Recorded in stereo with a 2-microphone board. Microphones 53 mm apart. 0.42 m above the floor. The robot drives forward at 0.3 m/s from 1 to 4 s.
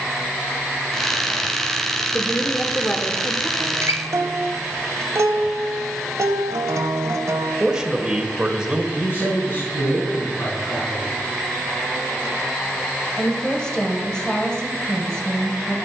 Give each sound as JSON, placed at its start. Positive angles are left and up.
{"t": 2.1, "sound": "a woman speaking", "side_deg": 20, "distance_m": 0.8}
{"t": 3.6, "sound": "a guitar", "side_deg": -75, "distance_m": 0.8}
{"t": 7.6, "sound": "a man speaking", "side_deg": -15, "distance_m": 1.3}
{"t": 8.9, "sound": "a man speaking", "side_deg": 65, "distance_m": 3.5}
{"t": 13.2, "sound": "a woman speaking", "side_deg": 15, "distance_m": 1.7}